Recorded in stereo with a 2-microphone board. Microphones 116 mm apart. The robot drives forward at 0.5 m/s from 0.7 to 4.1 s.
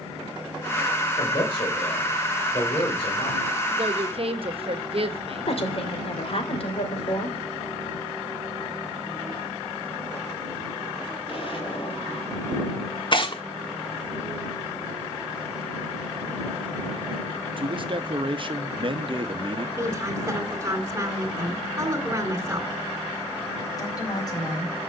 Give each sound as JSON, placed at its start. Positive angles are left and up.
{"t": 1.2, "sound": "a man speaking", "side_deg": 40, "distance_m": 5.0}
{"t": 3.8, "sound": "a woman speaking", "side_deg": -55, "distance_m": 1.2}
{"t": 5.5, "sound": "a woman speaking", "side_deg": 55, "distance_m": 2.5}
{"t": 11.3, "sound": "an explosion", "side_deg": 45, "distance_m": 4.5}
{"t": 13.1, "sound": "tearing paper", "side_deg": 45, "distance_m": 1.3}
{"t": 17.6, "sound": "a man speaking", "side_deg": -45, "distance_m": 0.9}
{"t": 19.8, "sound": "a woman speaking", "side_deg": -20, "distance_m": 3.5}
{"t": 23.8, "sound": "a woman speaking", "side_deg": 35, "distance_m": 4.0}